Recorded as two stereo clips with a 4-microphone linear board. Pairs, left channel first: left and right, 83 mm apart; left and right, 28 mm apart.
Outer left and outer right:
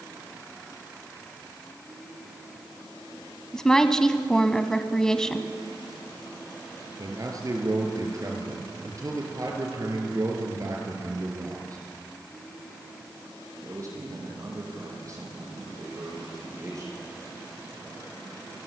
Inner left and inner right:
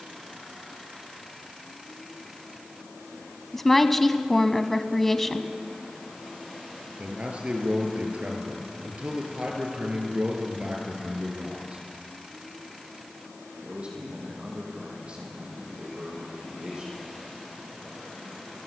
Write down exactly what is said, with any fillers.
It's my chief form of recreation. Ignacio rode the example until the tide returning drove him back behind the rocks. The ocean and an undercurrent is something to take over recreation.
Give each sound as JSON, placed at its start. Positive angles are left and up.
{"t": 3.5, "sound": "a woman speaking", "side_deg": 10, "distance_m": 1.1}
{"t": 7.0, "sound": "a man speaking", "side_deg": -45, "distance_m": 4.0}
{"t": 13.6, "sound": "a man speaking", "side_deg": -40, "distance_m": 7.0}